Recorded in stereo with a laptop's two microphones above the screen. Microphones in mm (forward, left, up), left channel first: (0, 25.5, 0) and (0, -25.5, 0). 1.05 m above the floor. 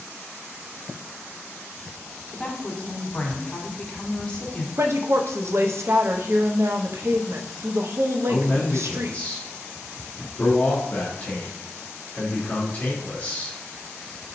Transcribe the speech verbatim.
Backwards membrane. How did it become the recipient? Twenty corpses lay scattered here and there on the pavement through the whole length oh, of the street. Throw off that taint and become taintless.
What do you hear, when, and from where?
2.3 s a woman speaking: 15° left (ahead or behind), 2.5 m
4.8 s a woman speaking: 60° right (ahead or behind), 0.7 m
8.3 s a man speaking: 25° left (ahead or behind), 2.5 m